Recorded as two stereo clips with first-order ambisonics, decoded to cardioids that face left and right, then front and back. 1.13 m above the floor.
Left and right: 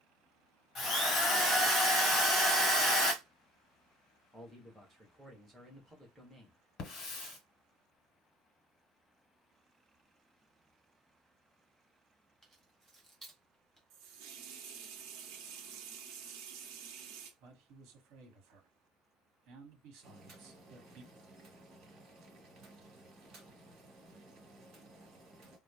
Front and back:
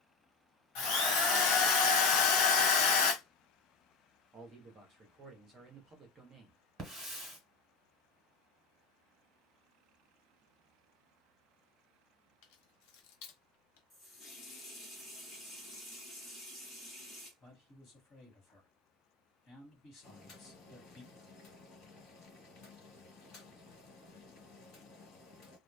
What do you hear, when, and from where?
0.8 s a drill: 20° left, 1.2 m
4.3 s a man speaking: 175° right, 0.6 m
6.8 s a hiss: 105° left, 1.0 m
12.4 s keys jangling: straight ahead, 0.7 m
13.9 s a running tap: 80° right, 0.8 m
17.4 s a man speaking: 65° right, 1.1 m
20.0 s boiling: 50° right, 1.7 m